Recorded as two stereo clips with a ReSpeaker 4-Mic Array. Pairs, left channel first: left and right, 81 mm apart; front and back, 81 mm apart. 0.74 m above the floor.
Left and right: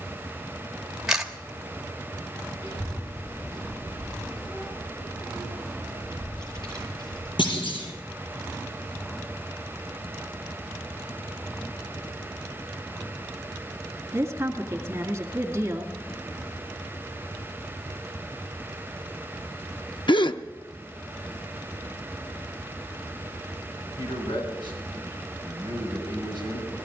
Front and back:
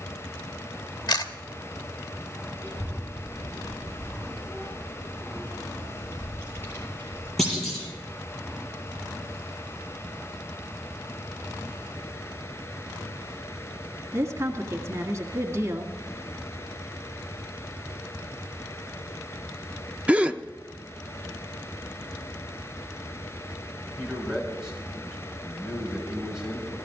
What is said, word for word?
This complicates matters a good deal. Peter Rex knew that he was in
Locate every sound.
1.1 s a camera shutter: 10° right, 1.1 m
2.6 s a child speaking: 60° left, 9.5 m
7.4 s a clunk: 85° left, 5 m
14.1 s a woman speaking: 140° right, 1.8 m
20.1 s a gasp: 105° left, 0.6 m
24.0 s a man speaking: 95° left, 5.5 m